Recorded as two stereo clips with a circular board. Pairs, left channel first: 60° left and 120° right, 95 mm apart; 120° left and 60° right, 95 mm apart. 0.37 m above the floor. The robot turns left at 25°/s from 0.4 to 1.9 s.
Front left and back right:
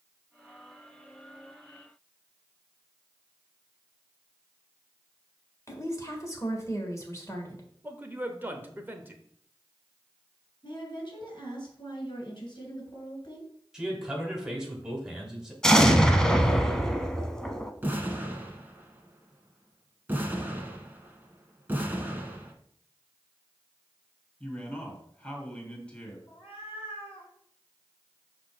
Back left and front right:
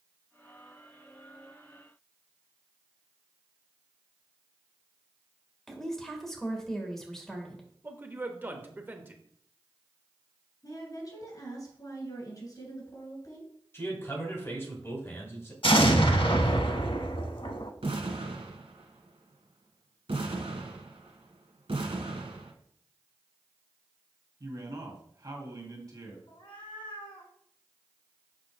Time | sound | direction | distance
5.7 | a woman speaking | 40° left | 1.4 m
7.8 | a man speaking | 90° right | 0.8 m
10.6 | a woman speaking | 80° left | 2.5 m
13.7 | a man speaking | 160° left | 1.6 m
15.6 | an explosion | 145° left | 0.7 m
17.8 | an explosion | 50° right | 0.9 m
24.4 | a man speaking | 20° right | 2 m
26.3 | a cat meowing | 90° left | 3 m